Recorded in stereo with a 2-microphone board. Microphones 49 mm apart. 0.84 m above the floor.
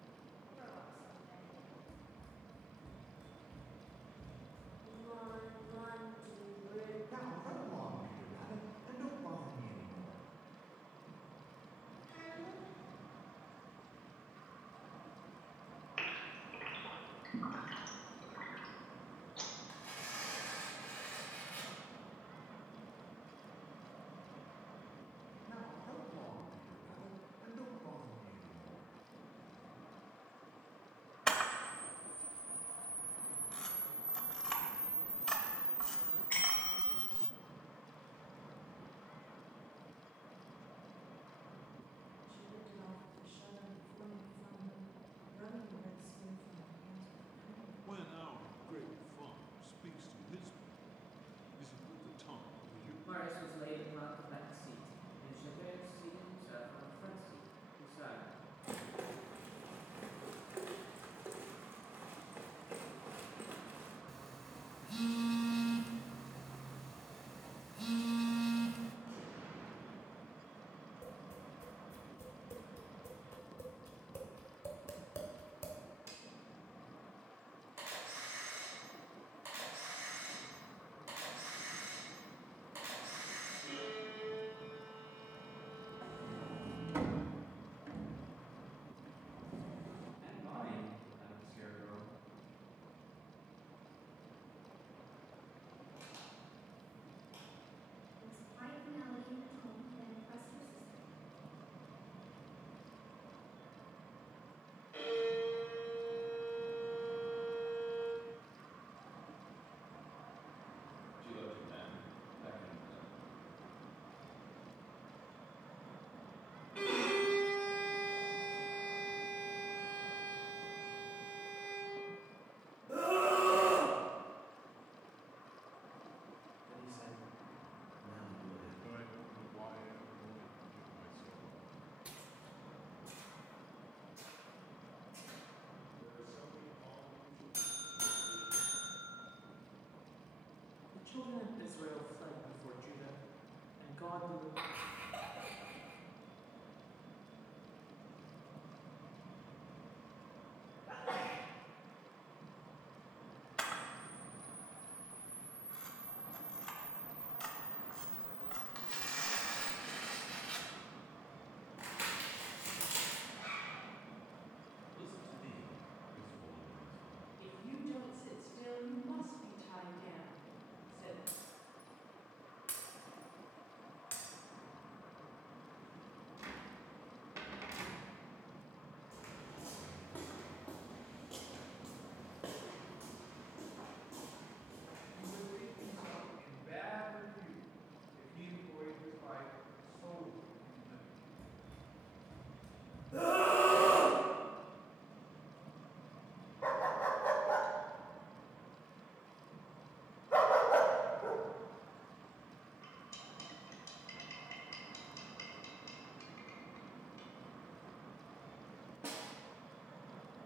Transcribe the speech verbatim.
One, one, two, three. Now, run along, Mister Rabbit, and don't bother me anymore. Now, run along, Mister Rabbit, and don't bother me anymore. When our great father speaks to his people, is it with the tongue of you? Marius was laid upon the back seat, and Javert seated himself on the front seat beside him. Children of Israel fled before Judah, and God delivered them. Listen to me, if you don't sit still, you must be tied down. Sit. He would think himself in bad repute if he employed his life solely in living.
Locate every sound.
0.5 s a woman speaking: 15° right (ahead or behind), 1.0 m
1.9 s running footsteps: 15° left (ahead or behind), 1.3 m; by 5.8 s 65° right (ahead or behind), 2 m
4.8 s singing: 70° right (ahead or behind), 3 m
7.1 s a man speaking: 70° right (ahead or behind), 2 m
12.1 s a child speaking: 30° left (ahead or behind), 2 m
16.0 s a gasp: 20° left (ahead or behind), 1.6 m
19.7 s tearing paper: 40° left (ahead or behind), 1.4 m
25.4 s a man speaking: 50° left (ahead or behind), 1.2 m
31.3 s a camera shutter: 10° left (ahead or behind), 0.6 m
36.3 s a bell: 35° left (ahead or behind), 0.9 m
42.3 s a woman speaking: 45° right (ahead or behind), 3 m
47.9 s a man speaking: centre (ahead or behind), 0.5 m
53.0 s a man speaking: 60° left (ahead or behind), 1.1 m
58.6 s a rattle: 45° right (ahead or behind), 0.7 m
64.1 s a phone buzzing: centre (ahead or behind), 0.8 m
69.0 s an explosion: 55° right (ahead or behind), 1.3 m
71.0 s tapping: 65° left (ahead or behind), 1.1 m
76.1 s a snare drum: 70° right (ahead or behind), 1.4 m
77.8 s a camera shutter: 80° right, 3 m
83.6 s a violin: 55° right (ahead or behind), 1.8 m
86.0 s a sliding door: 55° right (ahead or behind), 0.6 m
90.2 s a man speaking: 50° right (ahead or behind), 2 m
96.0 s a crack: 75° right (ahead or behind), 3 m
98.2 s a woman speaking: 60° right (ahead or behind), 3 m
104.9 s a violin: 40° left (ahead or behind), 0.8 m
111.2 s a man speaking: 20° right (ahead or behind), 1.8 m
116.8 s a violin: 25° left (ahead or behind), 1.2 m
122.9 s a scream: 55° right (ahead or behind), 1.4 m
126.7 s a man speaking: 45° right (ahead or behind), 2 m
128.8 s a man speaking: 25° left (ahead or behind), 0.7 m
132.1 s footsteps: 30° right (ahead or behind), 0.9 m; by 135.4 s 70° right (ahead or behind), 3.5 m
136.0 s a man speaking: 60° left (ahead or behind), 3 m
137.5 s a buzzer: 80° right, 3 m
140.9 s a woman speaking: 70° left (ahead or behind), 1.4 m
144.6 s laughter: 35° right (ahead or behind), 0.8 m
150.9 s a sneeze: 40° left (ahead or behind), 1.1 m
153.6 s a camera shutter: 15° left (ahead or behind), 0.8 m
158.8 s tearing paper: 20° left (ahead or behind), 0.9 m
161.8 s crumpling: 50° right (ahead or behind), 2.5 m
163.3 s a zipper: 45° left (ahead or behind), 2 m
164.9 s a man speaking: 20° left (ahead or behind), 1.9 m
167.4 s a woman speaking: 65° left (ahead or behind), 2 m
171.3 s breaking glass: 45° left (ahead or behind), 0.9 m
176.4 s a cupboard door: 75° right (ahead or behind), 0.9 m
179.1 s footsteps: 60° left (ahead or behind), 2.5 m; by 186.1 s 75° right (ahead or behind), 4.5 m
185.1 s a man speaking: 10° right (ahead or behind), 3 m
191.4 s running footsteps: 40° right (ahead or behind), 2.5 m; by 193.0 s 15° left (ahead or behind), 1.9 m
193.1 s a scream: 55° left (ahead or behind), 1.4 m
196.6 s a dog barking: 40° left (ahead or behind), 0.7 m
202.8 s cutlery clinking: 80° left, 0.9 m
209.0 s a snare drum: 45° right (ahead or behind), 0.9 m